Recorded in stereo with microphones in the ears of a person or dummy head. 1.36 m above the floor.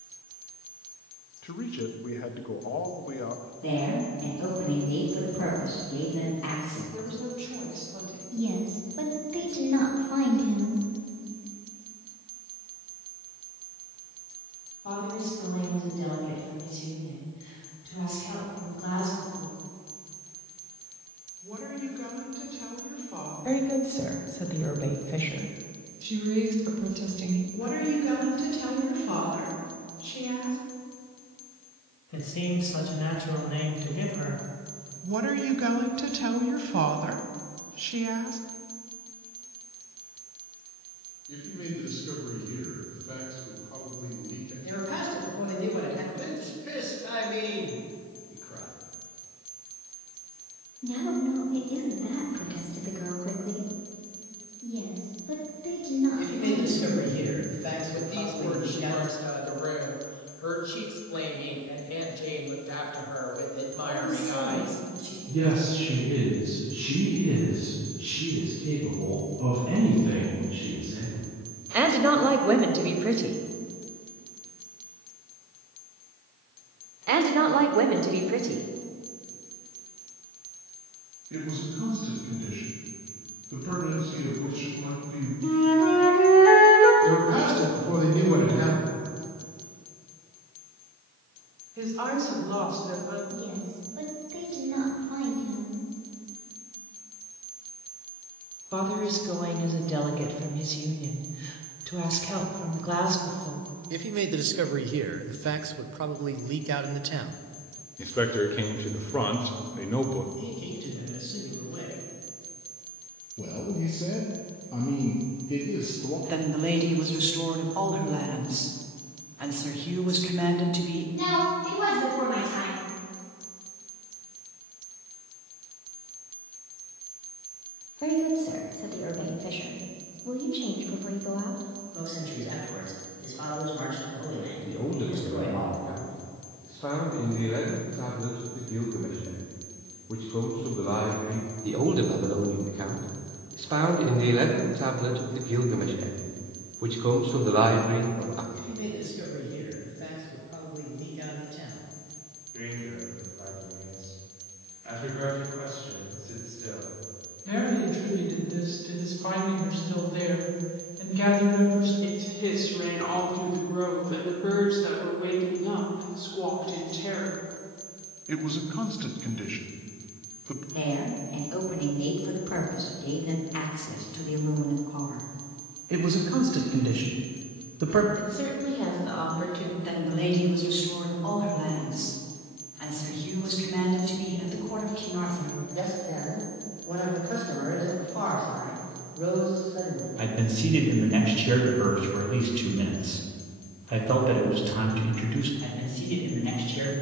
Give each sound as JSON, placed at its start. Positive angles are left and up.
{"t": 1.4, "sound": "a man speaking", "side_deg": 55, "distance_m": 0.5}
{"t": 3.6, "sound": "a woman speaking", "side_deg": 70, "distance_m": 2.0}
{"t": 6.9, "sound": "a woman speaking", "side_deg": -35, "distance_m": 2.5}
{"t": 8.3, "sound": "a woman speaking", "side_deg": -45, "distance_m": 1.6}
{"t": 14.8, "sound": "a woman speaking", "side_deg": 55, "distance_m": 3.0}
{"t": 21.4, "sound": "a woman speaking", "side_deg": -10, "distance_m": 2.0}
{"t": 23.4, "sound": "a woman speaking", "side_deg": 10, "distance_m": 0.8}
{"t": 26.0, "sound": "a woman speaking", "side_deg": -45, "distance_m": 1.3}
{"t": 27.5, "sound": "a woman speaking", "side_deg": 60, "distance_m": 1.7}
{"t": 32.1, "sound": "a man speaking", "side_deg": 85, "distance_m": 1.2}
{"t": 35.0, "sound": "a woman speaking", "side_deg": -75, "distance_m": 0.7}
{"t": 41.3, "sound": "a man speaking", "side_deg": 25, "distance_m": 2.5}
{"t": 44.6, "sound": "a man speaking", "side_deg": 40, "distance_m": 1.9}
{"t": 46.1, "sound": "a man speaking", "side_deg": 10, "distance_m": 2.5}
{"t": 50.8, "sound": "a woman speaking", "side_deg": 25, "distance_m": 1.9}
{"t": 54.6, "sound": "a woman speaking", "side_deg": 65, "distance_m": 1.0}
{"t": 56.2, "sound": "a man speaking", "side_deg": 50, "distance_m": 2.0}
{"t": 57.9, "sound": "a woman speaking", "side_deg": 90, "distance_m": 1.1}
{"t": 63.9, "sound": "a woman speaking", "side_deg": -35, "distance_m": 2.0}
{"t": 65.3, "sound": "a woman speaking", "side_deg": -45, "distance_m": 2.0}
{"t": 71.7, "sound": "a woman speaking", "side_deg": -10, "distance_m": 0.6}
{"t": 77.1, "sound": "a woman speaking", "side_deg": -50, "distance_m": 0.6}
{"t": 81.3, "sound": "a man speaking", "side_deg": -45, "distance_m": 2.5}
{"t": 85.4, "sound": "a flute", "side_deg": 30, "distance_m": 0.8}
{"t": 87.0, "sound": "a man speaking", "side_deg": 20, "distance_m": 2.5}
{"t": 91.8, "sound": "a woman speaking", "side_deg": -20, "distance_m": 1.5}
{"t": 93.3, "sound": "a woman speaking", "side_deg": -35, "distance_m": 2.0}
{"t": 98.7, "sound": "a woman speaking", "side_deg": 10, "distance_m": 0.7}
{"t": 103.9, "sound": "a man speaking", "side_deg": -75, "distance_m": 0.5}
{"t": 108.0, "sound": "a man speaking", "side_deg": 10, "distance_m": 0.6}
{"t": 110.4, "sound": "a man speaking", "side_deg": 70, "distance_m": 1.8}
{"t": 113.4, "sound": "a man speaking", "side_deg": 25, "distance_m": 0.6}
{"t": 116.3, "sound": "a woman speaking", "side_deg": -10, "distance_m": 1.0}
{"t": 121.2, "sound": "a woman speaking", "side_deg": 45, "distance_m": 1.6}
{"t": 128.0, "sound": "a woman speaking", "side_deg": 20, "distance_m": 1.2}
{"t": 131.9, "sound": "a man speaking", "side_deg": 20, "distance_m": 3.0}
{"t": 134.7, "sound": "a man speaking", "side_deg": 15, "distance_m": 0.8}
{"t": 141.6, "sound": "a man speaking", "side_deg": -30, "distance_m": 0.9}
{"t": 148.5, "sound": "a man speaking", "side_deg": -50, "distance_m": 2.0}
{"t": 152.5, "sound": "a man speaking", "side_deg": -45, "distance_m": 3.0}
{"t": 157.4, "sound": "a woman speaking", "side_deg": 20, "distance_m": 2.5}
{"t": 162.0, "sound": "a woman speaking", "side_deg": 25, "distance_m": 1.9}
{"t": 168.3, "sound": "a man speaking", "side_deg": 5, "distance_m": 0.7}
{"t": 170.7, "sound": "a woman speaking", "side_deg": 65, "distance_m": 1.3}
{"t": 175.9, "sound": "a man speaking", "side_deg": -70, "distance_m": 0.6}
{"t": 178.2, "sound": "a woman speaking", "side_deg": 5, "distance_m": 1.1}
{"t": 179.8, "sound": "a woman speaking", "side_deg": 5, "distance_m": 2.5}
{"t": 185.8, "sound": "a man speaking", "side_deg": 35, "distance_m": 3.0}
{"t": 190.2, "sound": "a man speaking", "side_deg": -35, "distance_m": 1.3}
{"t": 195.6, "sound": "a man speaking", "side_deg": 45, "distance_m": 2.0}